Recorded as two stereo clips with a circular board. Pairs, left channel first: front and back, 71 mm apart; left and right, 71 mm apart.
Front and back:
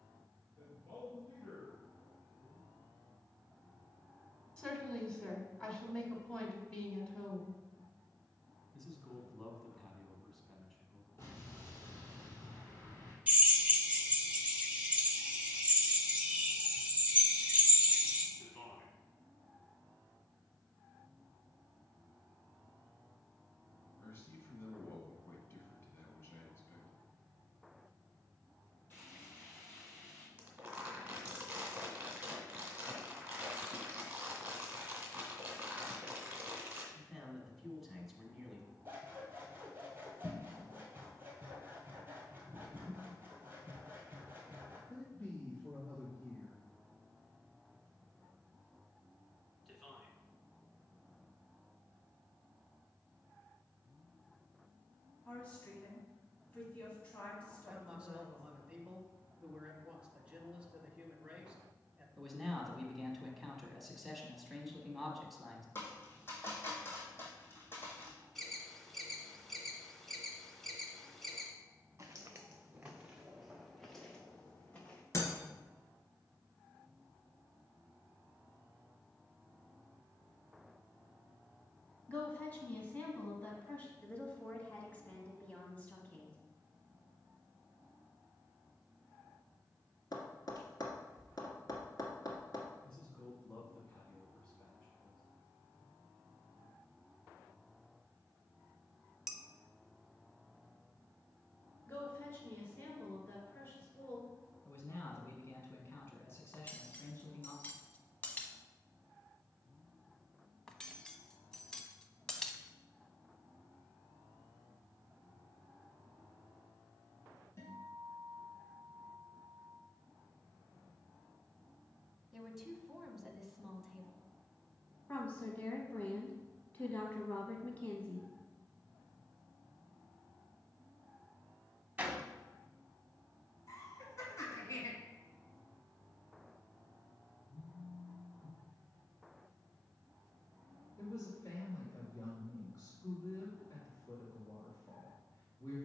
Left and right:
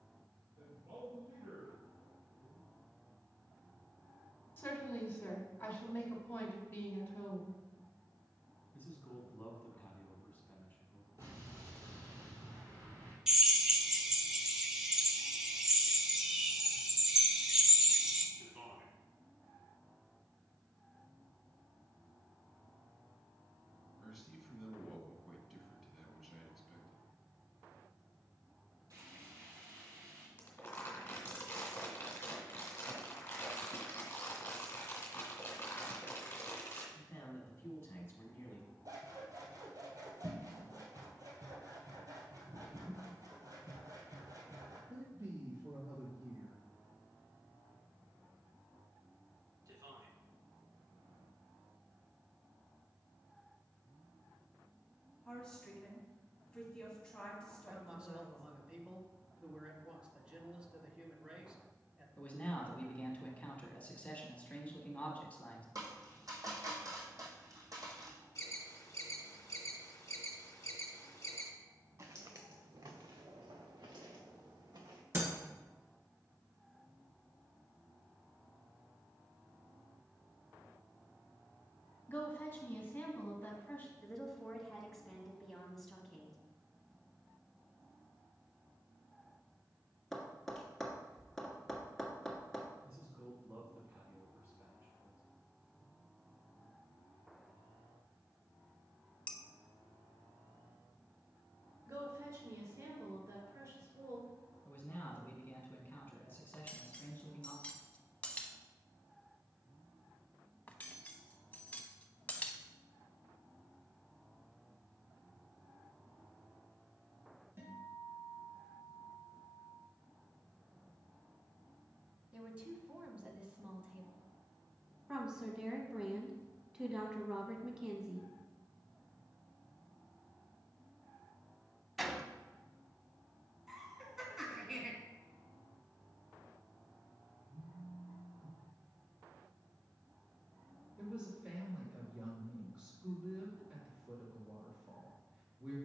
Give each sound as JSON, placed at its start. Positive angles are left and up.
{"t": 0.6, "sound": "a man speaking", "azimuth_deg": -60, "distance_m": 2.0}
{"t": 4.6, "sound": "a woman speaking", "azimuth_deg": 65, "distance_m": 1.3}
{"t": 8.7, "sound": "a man speaking", "azimuth_deg": 80, "distance_m": 1.2}
{"t": 11.2, "sound": "an explosion", "azimuth_deg": -55, "distance_m": 2.5}
{"t": 13.3, "sound": "a drill", "azimuth_deg": -160, "distance_m": 0.9}
{"t": 18.4, "sound": "a man speaking", "azimuth_deg": -45, "distance_m": 1.1}
{"t": 24.0, "sound": "a man speaking", "azimuth_deg": 0, "distance_m": 1.3}
{"t": 28.9, "sound": "frying", "azimuth_deg": -60, "distance_m": 2.5}
{"t": 30.4, "sound": "crumpling", "azimuth_deg": 125, "distance_m": 1.7}
{"t": 36.9, "sound": "a man speaking", "azimuth_deg": 95, "distance_m": 1.1}
{"t": 38.9, "sound": "scissors", "azimuth_deg": -120, "distance_m": 1.5}
{"t": 44.9, "sound": "a man speaking", "azimuth_deg": -70, "distance_m": 2.5}
{"t": 49.6, "sound": "a man speaking", "azimuth_deg": -90, "distance_m": 1.9}
{"t": 55.2, "sound": "a woman speaking", "azimuth_deg": 35, "distance_m": 1.4}
{"t": 57.5, "sound": "a man speaking", "azimuth_deg": -140, "distance_m": 1.0}
{"t": 62.2, "sound": "a man speaking", "azimuth_deg": 90, "distance_m": 1.1}
{"t": 65.8, "sound": "a dropped coin", "azimuth_deg": -55, "distance_m": 2.0}
{"t": 68.3, "sound": "an alarm", "azimuth_deg": 85, "distance_m": 1.2}
{"t": 72.0, "sound": "footsteps", "azimuth_deg": -130, "distance_m": 1.3}
{"t": 75.1, "sound": "breaking glass", "azimuth_deg": -40, "distance_m": 1.3}
{"t": 82.1, "sound": "a woman speaking", "azimuth_deg": 50, "distance_m": 1.7}
{"t": 84.0, "sound": "a woman speaking", "azimuth_deg": 10, "distance_m": 1.4}
{"t": 90.1, "sound": "tapping", "azimuth_deg": 5, "distance_m": 1.5}
{"t": 92.8, "sound": "a man speaking", "azimuth_deg": -60, "distance_m": 1.5}
{"t": 99.3, "sound": "dishes clattering", "azimuth_deg": 115, "distance_m": 0.7}
{"t": 101.9, "sound": "a woman speaking", "azimuth_deg": -55, "distance_m": 3.0}
{"t": 104.7, "sound": "a man speaking", "azimuth_deg": 40, "distance_m": 1.5}
{"t": 106.5, "sound": "cutlery clinking", "azimuth_deg": 40, "distance_m": 0.6}
{"t": 110.7, "sound": "cutlery clinking", "azimuth_deg": 65, "distance_m": 0.6}
{"t": 117.6, "sound": "a guitar", "azimuth_deg": -45, "distance_m": 2.5}
{"t": 122.3, "sound": "a woman speaking", "azimuth_deg": -105, "distance_m": 1.0}
{"t": 125.1, "sound": "a woman speaking", "azimuth_deg": -25, "distance_m": 1.1}
{"t": 132.0, "sound": "a door slam", "azimuth_deg": 180, "distance_m": 0.7}
{"t": 133.7, "sound": "laughter", "azimuth_deg": -5, "distance_m": 1.5}
{"t": 137.5, "sound": "a phone buzzing", "azimuth_deg": -70, "distance_m": 1.8}
{"t": 141.0, "sound": "a woman speaking", "azimuth_deg": -30, "distance_m": 2.0}